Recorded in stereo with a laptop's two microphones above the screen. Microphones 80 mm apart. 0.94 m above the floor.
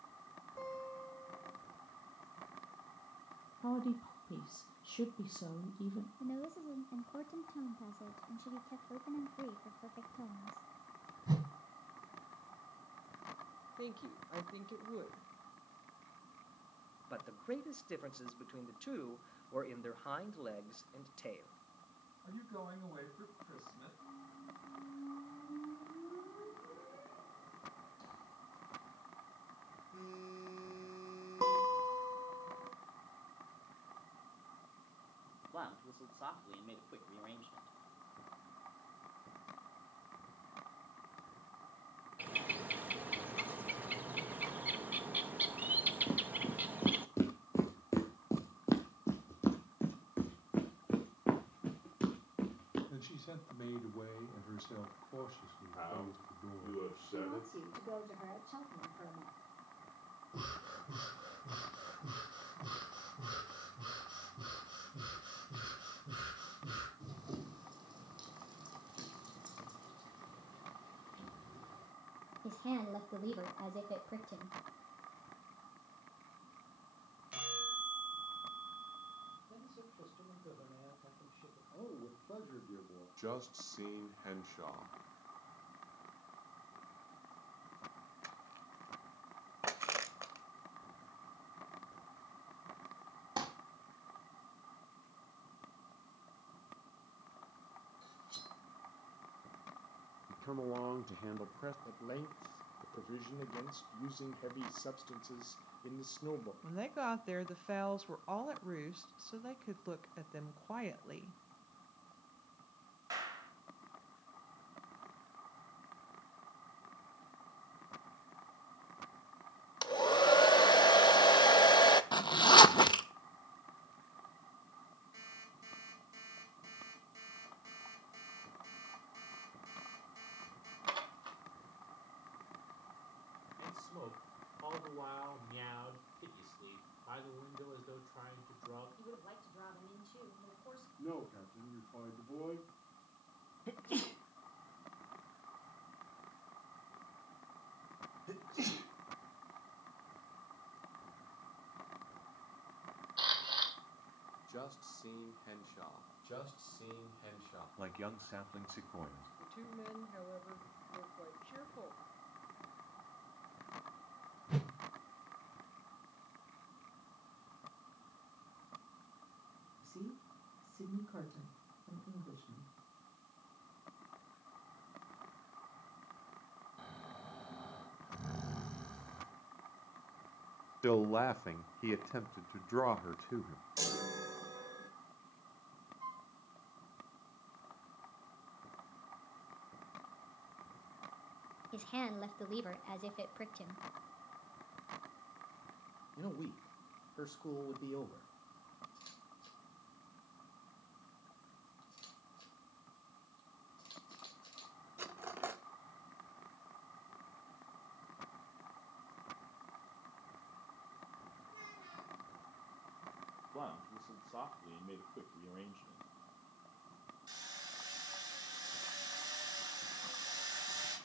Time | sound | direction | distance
0.6 | a guitar | 35° left (ahead or behind) | 2.5 m
3.6 | a woman speaking | 65° left (ahead or behind) | 1.2 m
6.2 | a woman speaking | 35° left (ahead or behind) | 0.7 m
11.3 | a whoosh | 55° right (ahead or behind) | 1.2 m
13.8 | a woman speaking | 65° right (ahead or behind) | 1.0 m
17.1 | a man speaking | 10° left (ahead or behind) | 1.1 m
22.2 | a woman speaking | 80° right | 6 m
24.0 | a squeak | 55° left (ahead or behind) | 3.5 m
29.9 | a phone buzzing | 40° right (ahead or behind) | 1.4 m
31.4 | a guitar | 45° right (ahead or behind) | 1.1 m
35.5 | a man speaking | 20° right (ahead or behind) | 2.5 m
42.2 | a bird | 20° right (ahead or behind) | 0.8 m
46.1 | footsteps | 25° left (ahead or behind) | 1.8 m
52.9 | a man speaking | 60° left (ahead or behind) | 2.5 m
55.7 | a man speaking | 60° left (ahead or behind) | 2.5 m
57.1 | a woman speaking | 30° right (ahead or behind) | 2.5 m
60.3 | breathing | 75° right (ahead or behind) | 6.5 m
67.0 | running footsteps | 55° right (ahead or behind) | 2 m
72.4 | a woman speaking | 50° right (ahead or behind) | 1.5 m
77.3 | a bell | 15° right (ahead or behind) | 0.7 m
79.5 | a man speaking | 75° right (ahead or behind) | 4.5 m
81.7 | a man speaking | 70° left (ahead or behind) | 1.5 m
83.2 | a man speaking | 45° right (ahead or behind) | 1.3 m
88.2 | crushing | 35° right (ahead or behind) | 0.9 m
93.4 | crumpling | 70° right (ahead or behind) | 2.5 m
98.0 | cutlery clinking | 70° right (ahead or behind) | 1.5 m
100.3 | a man speaking | 50° right (ahead or behind) | 0.6 m
101.8 | a man speaking | 65° left (ahead or behind) | 0.9 m
106.6 | a woman speaking | 15° right (ahead or behind) | 0.7 m
113.1 | a clap | 50° right (ahead or behind) | 3.5 m
119.8 | a hair dryer | 65° left (ahead or behind) | 0.6 m
122.1 | a zipper | 70° left (ahead or behind) | 0.5 m
125.1 | an alarm clock | 50° right (ahead or behind) | 3.5 m
130.9 | dishes clattering | 70° right (ahead or behind) | 1.0 m
133.6 | a man speaking | 50° right (ahead or behind) | 4 m
139.0 | a woman speaking | 85° left | 3.5 m
141.0 | a man speaking | 15° left (ahead or behind) | 2 m
143.7 | a sneeze | 20° left (ahead or behind) | 1.5 m
148.3 | a sneeze | 45° right (ahead or behind) | 3 m
153.2 | a camera shutter | 75° right (ahead or behind) | 2 m
154.5 | a man speaking | 50° left (ahead or behind) | 1.4 m
156.2 | a man speaking | 85° left | 4.5 m
157.8 | a man speaking | 30° right (ahead or behind) | 1.5 m
159.4 | a woman speaking | 10° left (ahead or behind) | 1.3 m
164.5 | a whoosh | 5° right (ahead or behind) | 0.7 m
169.8 | a woman speaking | 35° right (ahead or behind) | 1.8 m
176.8 | snoring | 15° left (ahead or behind) | 0.9 m
180.8 | a man speaking | 35° left (ahead or behind) | 0.7 m
183.8 | a chime | 45° right (ahead or behind) | 2.0 m
186.0 | a flute | 65° right (ahead or behind) | 0.9 m
191.7 | a woman speaking | 15° left (ahead or behind) | 1.0 m
196.2 | a man speaking | 55° left (ahead or behind) | 1.5 m
198.9 | a camera shutter | 85° left | 3 m
205.0 | cutlery clinking | 30° right (ahead or behind) | 1.0 m
211.5 | a child speaking | 80° right | 5 m
213.5 | a man speaking | 5° right (ahead or behind) | 1.0 m
217.3 | hammering | 60° right (ahead or behind) | 6 m